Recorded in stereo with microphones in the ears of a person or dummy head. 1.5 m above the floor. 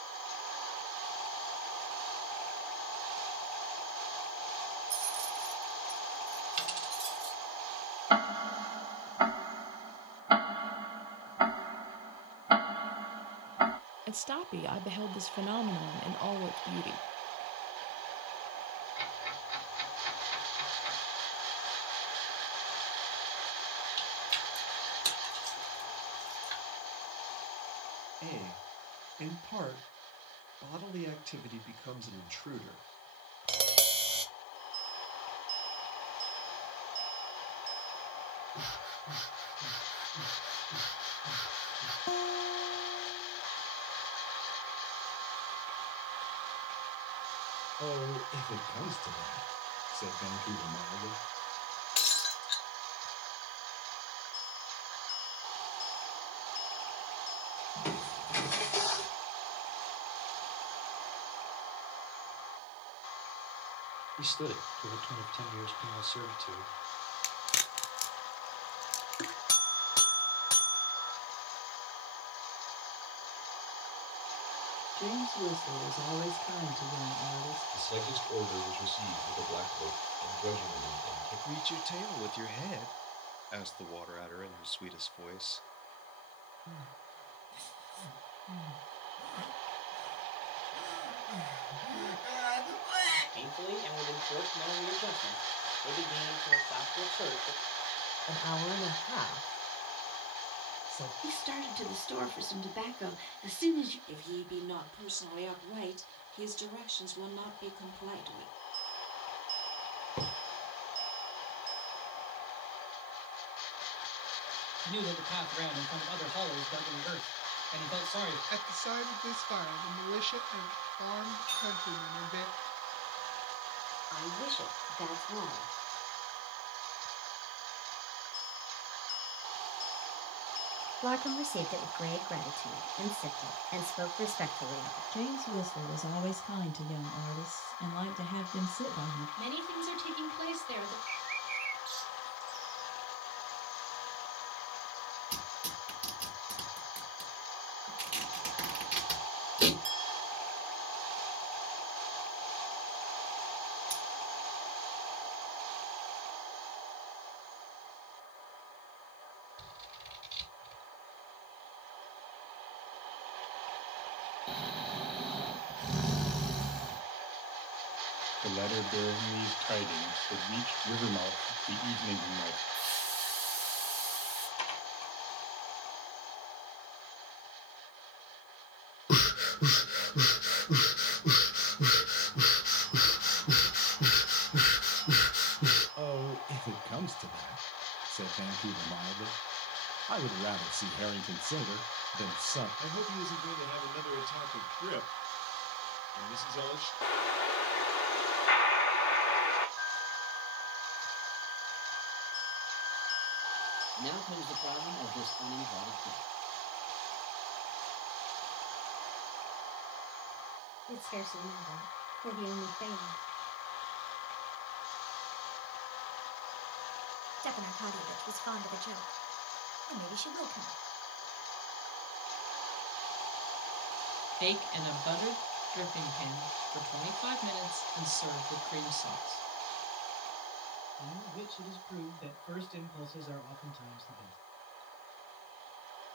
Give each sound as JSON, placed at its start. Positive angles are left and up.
{"t": 4.9, "sound": "keys jangling", "side_deg": -55, "distance_m": 1.2}
{"t": 6.6, "sound": "a dropped coin", "side_deg": -40, "distance_m": 2.5}
{"t": 8.1, "sound": "ticking", "side_deg": -25, "distance_m": 1.1}
{"t": 14.1, "sound": "a woman speaking", "side_deg": -45, "distance_m": 0.5}
{"t": 19.0, "sound": "ticking", "side_deg": -15, "distance_m": 4.5}
{"t": 24.0, "sound": "chewing", "side_deg": -15, "distance_m": 4.0}
{"t": 28.2, "sound": "a man speaking", "side_deg": -40, "distance_m": 1.6}
{"t": 33.5, "sound": "tapping", "side_deg": -25, "distance_m": 0.5}
{"t": 38.5, "sound": "breathing", "side_deg": -5, "distance_m": 5.5}
{"t": 42.1, "sound": "a guitar", "side_deg": 35, "distance_m": 0.5}
{"t": 47.8, "sound": "a man speaking", "side_deg": 15, "distance_m": 1.5}
{"t": 52.0, "sound": "breaking glass", "side_deg": 35, "distance_m": 1.1}
{"t": 57.8, "sound": "crushing", "side_deg": 15, "distance_m": 1.4}
{"t": 64.2, "sound": "a man speaking", "side_deg": -5, "distance_m": 3.0}
{"t": 67.2, "sound": "a crack", "side_deg": 45, "distance_m": 0.7}
{"t": 69.5, "sound": "a buzzer", "side_deg": 20, "distance_m": 1.5}
{"t": 75.0, "sound": "a woman speaking", "side_deg": 10, "distance_m": 4.0}
{"t": 77.7, "sound": "a man speaking", "side_deg": -35, "distance_m": 4.0}
{"t": 81.5, "sound": "a man speaking", "side_deg": 5, "distance_m": 0.7}
{"t": 86.7, "sound": "crying", "side_deg": -45, "distance_m": 2.0}
{"t": 93.3, "sound": "a man speaking", "side_deg": 5, "distance_m": 2.5}
{"t": 96.5, "sound": "a chime", "side_deg": -75, "distance_m": 1.2}
{"t": 98.3, "sound": "a woman speaking", "side_deg": 20, "distance_m": 1.4}
{"t": 101.2, "sound": "a woman speaking", "side_deg": -5, "distance_m": 3.0}
{"t": 104.1, "sound": "a woman speaking", "side_deg": -45, "distance_m": 3.5}
{"t": 110.2, "sound": "a thud", "side_deg": -5, "distance_m": 4.0}
{"t": 114.8, "sound": "a man speaking", "side_deg": 5, "distance_m": 3.0}
{"t": 118.5, "sound": "a woman speaking", "side_deg": -60, "distance_m": 1.3}
{"t": 121.5, "sound": "a bell", "side_deg": 10, "distance_m": 4.5}
{"t": 124.1, "sound": "a woman speaking", "side_deg": 5, "distance_m": 2.0}
{"t": 131.0, "sound": "a woman speaking", "side_deg": -15, "distance_m": 1.6}
{"t": 135.1, "sound": "a woman speaking", "side_deg": 30, "distance_m": 1.5}
{"t": 139.4, "sound": "a woman speaking", "side_deg": -25, "distance_m": 4.5}
{"t": 141.1, "sound": "a bird", "side_deg": -45, "distance_m": 1.1}
{"t": 145.3, "sound": "tearing paper", "side_deg": -10, "distance_m": 6.0}
{"t": 149.8, "sound": "a clink", "side_deg": -35, "distance_m": 3.0}
{"t": 153.9, "sound": "scissors", "side_deg": -15, "distance_m": 2.5}
{"t": 159.6, "sound": "scissors", "side_deg": -15, "distance_m": 6.5}
{"t": 164.5, "sound": "snoring", "side_deg": 0, "distance_m": 1.3}
{"t": 168.4, "sound": "a man speaking", "side_deg": -5, "distance_m": 1.5}
{"t": 172.7, "sound": "a hiss", "side_deg": -10, "distance_m": 4.5}
{"t": 174.6, "sound": "dishes clattering", "side_deg": 30, "distance_m": 1.5}
{"t": 179.1, "sound": "breathing", "side_deg": 50, "distance_m": 0.9}
{"t": 186.0, "sound": "a man speaking", "side_deg": -25, "distance_m": 0.9}
{"t": 192.8, "sound": "a man speaking", "side_deg": -45, "distance_m": 1.5}
{"t": 197.0, "sound": "an explosion", "side_deg": 20, "distance_m": 1.0}
{"t": 199.8, "sound": "a flute", "side_deg": 15, "distance_m": 1.5}
{"t": 204.0, "sound": "a man speaking", "side_deg": -25, "distance_m": 1.9}
{"t": 210.9, "sound": "a woman speaking", "side_deg": 15, "distance_m": 1.5}
{"t": 217.4, "sound": "a woman speaking", "side_deg": -85, "distance_m": 1.6}
{"t": 224.4, "sound": "a woman speaking", "side_deg": -55, "distance_m": 2.5}
{"t": 231.0, "sound": "a man speaking", "side_deg": 0, "distance_m": 4.0}